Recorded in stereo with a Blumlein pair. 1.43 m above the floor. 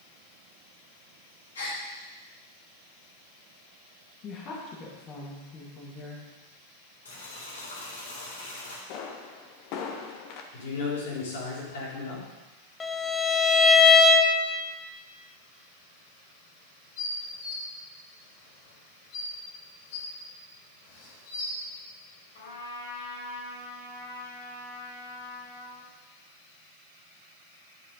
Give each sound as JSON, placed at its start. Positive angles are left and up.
{"t": 1.6, "sound": "a gasp", "azimuth_deg": 70, "distance_m": 3.5}
{"t": 4.2, "sound": "a woman speaking", "azimuth_deg": 30, "distance_m": 2.0}
{"t": 7.0, "sound": "boiling", "azimuth_deg": 65, "distance_m": 3.0}
{"t": 8.9, "sound": "a pop", "azimuth_deg": 45, "distance_m": 1.2}
{"t": 10.5, "sound": "a man speaking", "azimuth_deg": 55, "distance_m": 4.0}
{"t": 12.8, "sound": "a violin", "azimuth_deg": 15, "distance_m": 0.9}
{"t": 17.0, "sound": "dishes clattering", "azimuth_deg": 50, "distance_m": 3.0}
{"t": 22.4, "sound": "a trumpet", "azimuth_deg": 60, "distance_m": 4.5}